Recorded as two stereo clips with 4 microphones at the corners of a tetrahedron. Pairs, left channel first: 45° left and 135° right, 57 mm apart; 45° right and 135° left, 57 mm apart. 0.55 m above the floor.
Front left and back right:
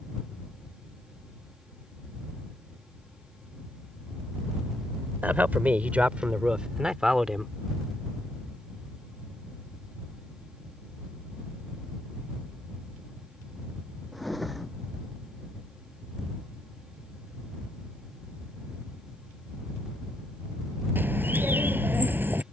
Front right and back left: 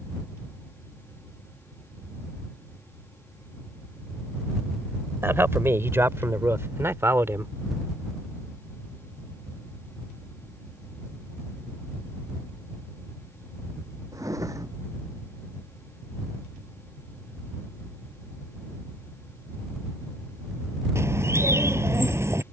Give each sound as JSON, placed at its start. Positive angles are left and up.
{"t": 5.2, "sound": "a man speaking", "azimuth_deg": 170}
{"t": 14.1, "sound": "a drawer", "azimuth_deg": 135}
{"t": 20.9, "sound": "a bird", "azimuth_deg": 170}